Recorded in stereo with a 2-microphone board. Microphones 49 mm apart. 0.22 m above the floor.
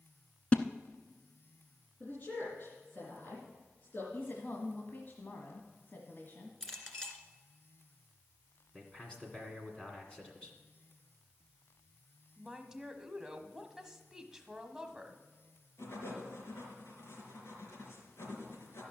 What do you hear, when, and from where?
0.5 s a splash: 25° left (ahead or behind), 0.7 m
2.0 s a woman speaking: 40° left (ahead or behind), 3 m
4.1 s a woman speaking: 45° left (ahead or behind), 1.3 m
6.6 s a clink: 5° left (ahead or behind), 1.6 m
8.7 s a man speaking: 15° left (ahead or behind), 2 m
12.4 s a woman speaking: 15° right (ahead or behind), 1.1 m
15.8 s writing: 65° left (ahead or behind), 4.5 m